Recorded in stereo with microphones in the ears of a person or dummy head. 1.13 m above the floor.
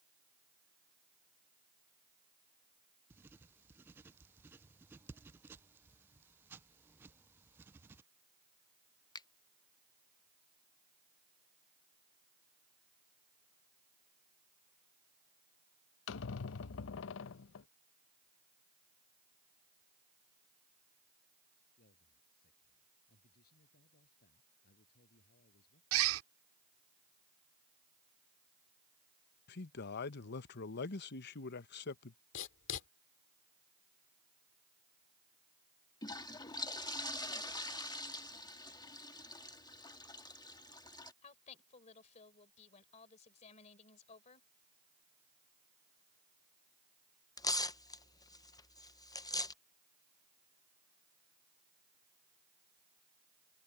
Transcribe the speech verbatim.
If he died and left her a legacy, she would accept it. How thankful little Phil will be when all this examining is over.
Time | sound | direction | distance
3.1 | writing | 10° right (ahead or behind) | ?
9.2 | a finger snap | 25° left (ahead or behind) | ?
16.1 | a squeak | 70° left (ahead or behind) | ?
21.8 | a man speaking | 55° left (ahead or behind) | ?
25.9 | a bird | 75° right (ahead or behind) | ?
29.5 | a man speaking | 55° left (ahead or behind) | ?
32.3 | writing | 65° left (ahead or behind) | ?
36.0 | a toilet flushing | 25° left (ahead or behind) | ?
41.2 | a woman speaking | 40° left (ahead or behind) | ?
47.4 | tearing paper | 20° left (ahead or behind) | ?